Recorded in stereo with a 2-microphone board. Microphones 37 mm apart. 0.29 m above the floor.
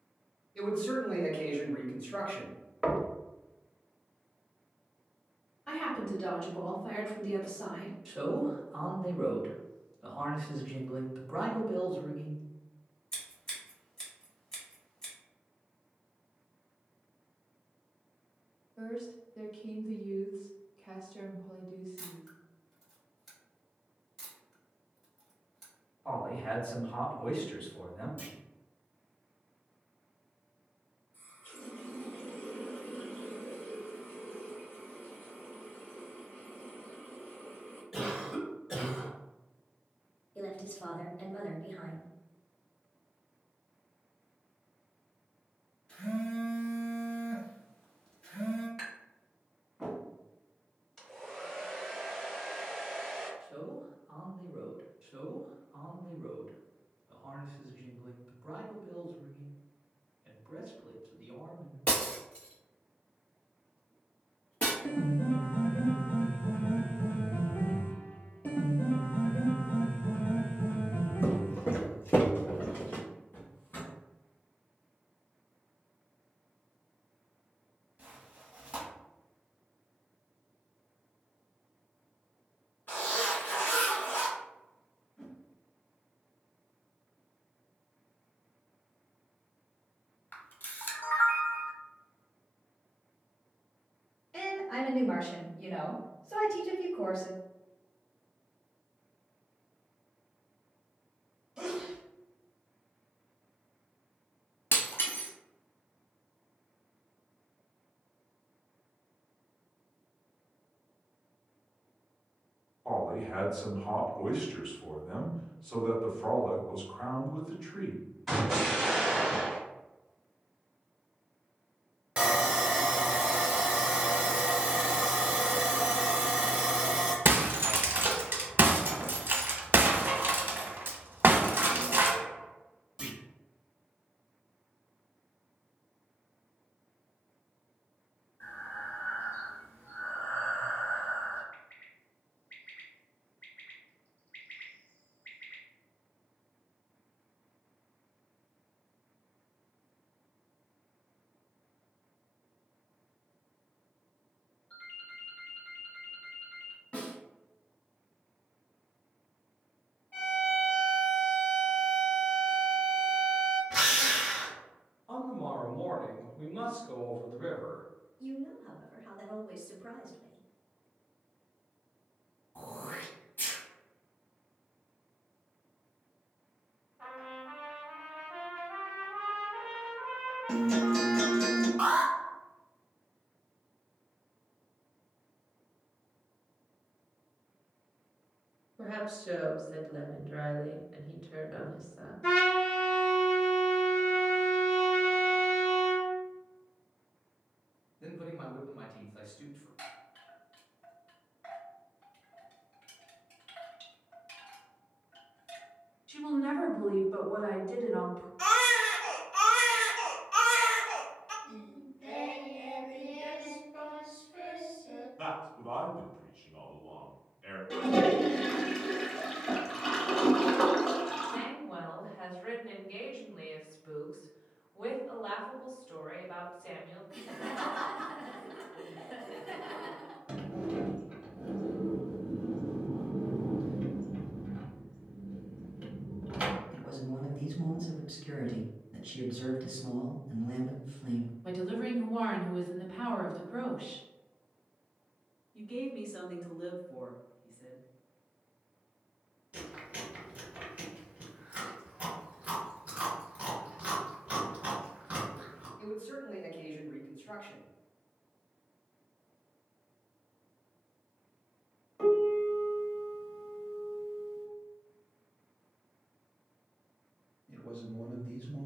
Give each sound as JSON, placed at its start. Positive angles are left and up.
{"t": 0.6, "sound": "a man speaking", "side_deg": 25, "distance_m": 1.5}
{"t": 2.8, "sound": "knocking", "side_deg": -5, "distance_m": 0.6}
{"t": 5.7, "sound": "a woman speaking", "side_deg": 20, "distance_m": 1.5}
{"t": 8.1, "sound": "a man speaking", "side_deg": 0, "distance_m": 1.3}
{"t": 13.1, "sound": "scissors", "side_deg": 20, "distance_m": 1.1}
{"t": 18.8, "sound": "a woman speaking", "side_deg": 5, "distance_m": 1.1}
{"t": 22.0, "sound": "a camera shutter", "side_deg": 10, "distance_m": 1.7}
{"t": 26.1, "sound": "a man speaking", "side_deg": 25, "distance_m": 1.6}
{"t": 28.2, "sound": "a clunk", "side_deg": -45, "distance_m": 1.1}
{"t": 31.1, "sound": "a running tap", "side_deg": 50, "distance_m": 1.9}
{"t": 37.9, "sound": "a cough", "side_deg": 0, "distance_m": 1.4}
{"t": 40.4, "sound": "a woman speaking", "side_deg": 35, "distance_m": 1.1}
{"t": 45.9, "sound": "a phone buzzing", "side_deg": 25, "distance_m": 1.2}
{"t": 48.8, "sound": "tapping", "side_deg": 5, "distance_m": 1.8}
{"t": 51.0, "sound": "a hair dryer", "side_deg": 10, "distance_m": 1.1}
{"t": 53.4, "sound": "a man speaking", "side_deg": -10, "distance_m": 0.9}
{"t": 55.0, "sound": "a man speaking", "side_deg": -15, "distance_m": 1.5}
{"t": 61.9, "sound": "breaking glass", "side_deg": 35, "distance_m": 1.2}
{"t": 64.8, "sound": "a piano", "side_deg": 50, "distance_m": 1.0}
{"t": 71.2, "sound": "footsteps", "side_deg": 75, "distance_m": 0.9}
{"t": 73.3, "sound": "a drawer", "side_deg": 60, "distance_m": 1.5}
{"t": 78.0, "sound": "tearing paper", "side_deg": -35, "distance_m": 1.1}
{"t": 82.9, "sound": "a zipper", "side_deg": 55, "distance_m": 2.0}
{"t": 85.2, "sound": "a whoosh", "side_deg": 15, "distance_m": 1.1}
{"t": 90.3, "sound": "a camera shutter", "side_deg": 60, "distance_m": 0.8}
{"t": 94.3, "sound": "a woman speaking", "side_deg": 15, "distance_m": 1.6}
{"t": 101.6, "sound": "a sneeze", "side_deg": -20, "distance_m": 0.9}
{"t": 104.7, "sound": "breaking glass", "side_deg": 70, "distance_m": 0.8}
{"t": 112.8, "sound": "a man speaking", "side_deg": 10, "distance_m": 1.2}
{"t": 118.3, "sound": "an explosion", "side_deg": 5, "distance_m": 1.5}
{"t": 122.2, "sound": "sawing", "side_deg": -30, "distance_m": 0.7}
{"t": 127.2, "sound": "breaking glass", "side_deg": -55, "distance_m": 0.6}
{"t": 133.0, "sound": "a clunk", "side_deg": -15, "distance_m": 1.2}
{"t": 138.4, "sound": "breathing", "side_deg": 65, "distance_m": 1.5}
{"t": 141.5, "sound": "a bird", "side_deg": 45, "distance_m": 0.8}
{"t": 154.7, "sound": "a ringtone", "side_deg": 35, "distance_m": 1.7}
{"t": 156.9, "sound": "a snare drum", "side_deg": 35, "distance_m": 1.3}
{"t": 160.1, "sound": "a violin", "side_deg": 50, "distance_m": 1.4}
{"t": 163.7, "sound": "a drill", "side_deg": -5, "distance_m": 1.3}
{"t": 165.1, "sound": "a man speaking", "side_deg": 35, "distance_m": 1.4}
{"t": 168.2, "sound": "a woman speaking", "side_deg": -15, "distance_m": 1.3}
{"t": 172.6, "sound": "throat clearing", "side_deg": 60, "distance_m": 1.1}
{"t": 177.0, "sound": "a trumpet", "side_deg": -20, "distance_m": 1.7}
{"t": 180.5, "sound": "a guitar", "side_deg": 15, "distance_m": 0.8}
{"t": 181.8, "sound": "an alarm", "side_deg": -35, "distance_m": 0.9}
{"t": 188.8, "sound": "a woman speaking", "side_deg": -10, "distance_m": 1.1}
{"t": 192.2, "sound": "a trumpet", "side_deg": 30, "distance_m": 1.5}
{"t": 198.0, "sound": "a man speaking", "side_deg": 15, "distance_m": 1.1}
{"t": 199.8, "sound": "a chime", "side_deg": 35, "distance_m": 1.8}
{"t": 206.1, "sound": "a woman speaking", "side_deg": 30, "distance_m": 1.6}
{"t": 208.4, "sound": "a baby crying", "side_deg": 20, "distance_m": 1.4}
{"t": 211.4, "sound": "singing", "side_deg": 20, "distance_m": 1.8}
{"t": 215.2, "sound": "a man speaking", "side_deg": -20, "distance_m": 1.2}
{"t": 217.7, "sound": "a toilet flushing", "side_deg": 10, "distance_m": 0.6}
{"t": 221.3, "sound": "a woman speaking", "side_deg": 30, "distance_m": 1.2}
{"t": 227.1, "sound": "laughter", "side_deg": 0, "distance_m": 0.9}
{"t": 230.3, "sound": "a sliding door", "side_deg": -30, "distance_m": 0.8}
{"t": 236.7, "sound": "a man speaking", "side_deg": -25, "distance_m": 1.9}
{"t": 241.4, "sound": "a woman speaking", "side_deg": 5, "distance_m": 1.6}
{"t": 245.5, "sound": "a woman speaking", "side_deg": 20, "distance_m": 0.9}
{"t": 249.5, "sound": "chewing", "side_deg": -35, "distance_m": 1.6}
{"t": 255.8, "sound": "a man speaking", "side_deg": 40, "distance_m": 1.4}
{"t": 262.0, "sound": "a piano", "side_deg": 15, "distance_m": 0.9}
{"t": 267.5, "sound": "a man speaking", "side_deg": 40, "distance_m": 1.6}